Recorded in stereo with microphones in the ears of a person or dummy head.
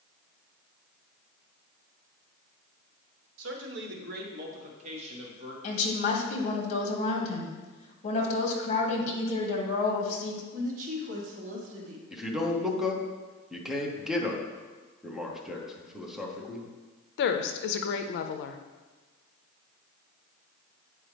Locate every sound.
3.4 s a man speaking: 85° right, 1.1 m; by 5.5 s 35° right (ahead or behind), 2.5 m
5.6 s a woman speaking: 40° left (ahead or behind), 1.7 m
10.5 s a woman speaking: 50° right (ahead or behind), 1.7 m
12.1 s a man speaking: 5° right (ahead or behind), 1.2 m
17.2 s a woman speaking: 65° left (ahead or behind), 0.5 m